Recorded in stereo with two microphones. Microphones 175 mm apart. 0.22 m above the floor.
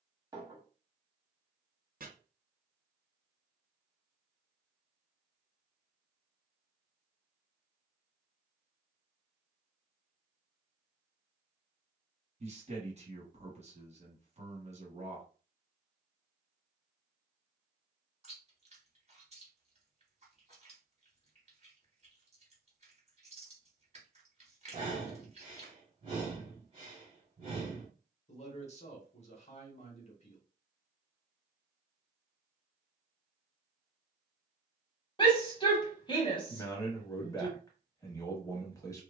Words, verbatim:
Be steady to your purposes and firm as a rock. The letter itself was a high-minded appeal. Mister Penis! He mounted and rode back, and the old woman placed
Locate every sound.
0.3 s a clink: 20° right (ahead or behind), 1.0 m
2.0 s chopping: 55° right (ahead or behind), 0.8 m
12.4 s a man speaking: 40° right (ahead or behind), 1.5 m
18.2 s chewing: 40° right (ahead or behind), 1.2 m
24.7 s breathing: 30° right (ahead or behind), 1.8 m
28.3 s a man speaking: 40° left (ahead or behind), 1.2 m
35.2 s a shout: 30° left (ahead or behind), 1.1 m
36.5 s a man speaking: 20° left (ahead or behind), 1.0 m